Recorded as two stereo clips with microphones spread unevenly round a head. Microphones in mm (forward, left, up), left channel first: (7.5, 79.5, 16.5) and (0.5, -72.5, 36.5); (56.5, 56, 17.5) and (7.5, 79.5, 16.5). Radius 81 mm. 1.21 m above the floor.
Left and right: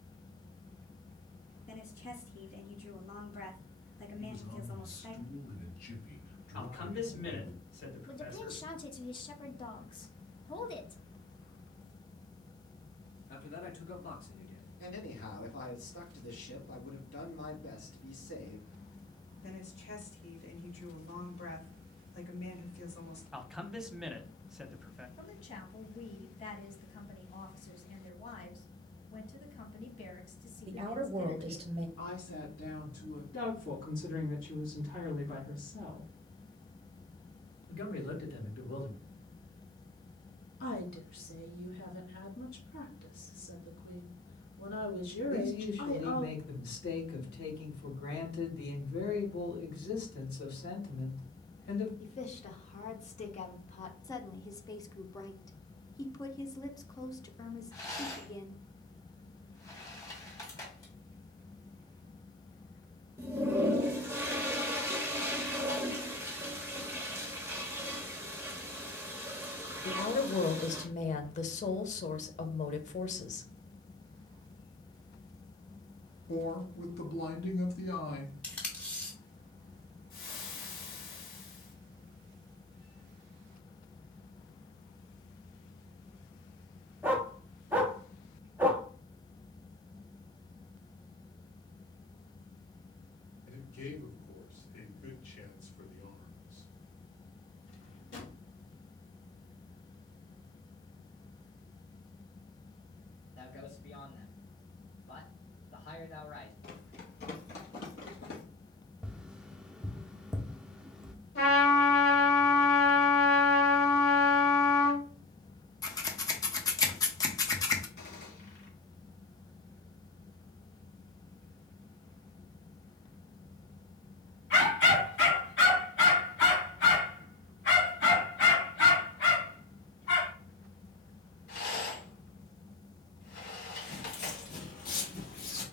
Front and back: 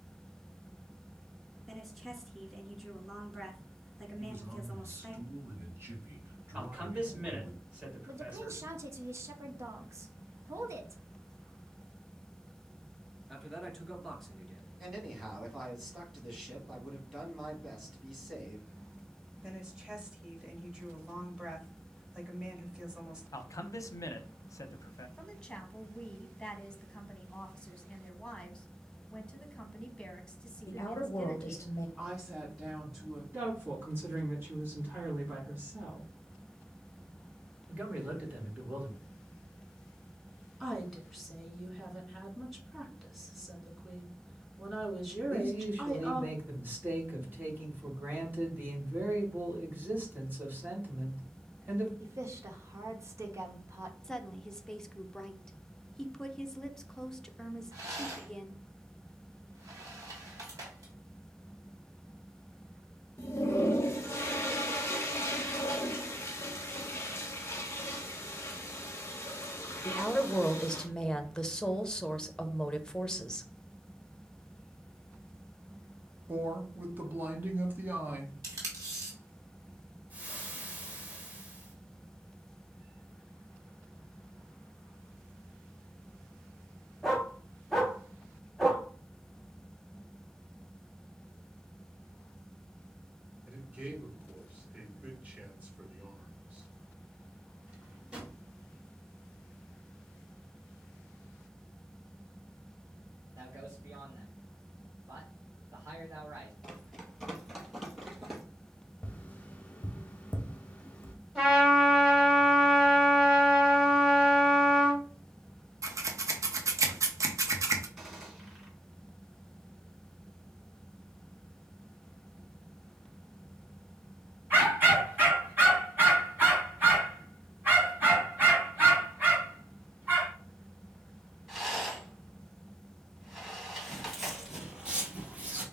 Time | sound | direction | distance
1.7 | a woman speaking | 70° left | 2 m
4.2 | a man speaking | 110° left | 1.7 m
6.5 | a man speaking | 85° left | 2.5 m
8.1 | a woman speaking | 135° left | 0.8 m
13.3 | a man speaking | 60° left | 1.7 m
14.8 | a man speaking | 75° left | 2 m
19.4 | a woman speaking | 75° left | 1.8 m
23.3 | a man speaking | 5° right | 0.6 m
25.2 | a woman speaking | 55° left | 1.2 m
30.7 | a woman speaking | 45° right | 0.8 m
32.0 | a woman speaking | 70° left | 2.5 m
33.3 | a woman speaking | 105° left | 2.5 m
37.7 | a man speaking | 85° left | 1.7 m
40.6 | a woman speaking | 70° left | 2.5 m
45.3 | a man speaking | 100° left | 2 m
52.0 | a woman speaking | 130° left | 1.0 m
54.0 | a woman speaking | 50° left | 0.7 m
57.7 | a rattle | 160° left | 1.1 m
63.2 | a toilet flushing | 35° right | 0.7 m
69.8 | a woman speaking | 50° left | 0.8 m
76.3 | a woman speaking | 100° left | 1.1 m
78.4 | tape being pulled | 175° left | 1.0 m
80.1 | frying | 105° left | 1.2 m
87.0 | a dog barking | 110° right | 0.6 m
93.5 | a man speaking | 90° left | 2.5 m
97.7 | a drawer | 80° left | 1.6 m
103.3 | a man speaking | 110° left | 1.3 m
106.6 | running footsteps | 70° left | 1.7 m
109.0 | tapping | 5° left | 0.6 m
111.3 | a trumpet | 80° left | 2.5 m
115.8 | scissors | 150° left | 0.7 m
118.0 | a gunshot | 70° left | 2.5 m
124.5 | a dog barking | 105° left | 3 m
131.5 | a rattle | 75° left | 2 m
133.8 | footsteps | 50° left | 1.4 m